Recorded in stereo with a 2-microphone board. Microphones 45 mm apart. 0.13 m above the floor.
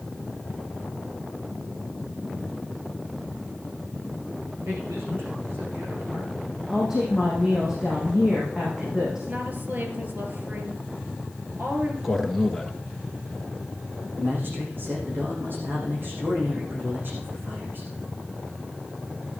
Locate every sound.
4.7 s a man speaking: 55° right (ahead or behind), 9.5 m
6.7 s a woman speaking: 15° right (ahead or behind), 6.5 m
9.3 s a woman speaking: 35° right (ahead or behind), 3.5 m
12.0 s a man speaking: centre (ahead or behind), 1.3 m
14.2 s a man speaking: 50° right (ahead or behind), 8 m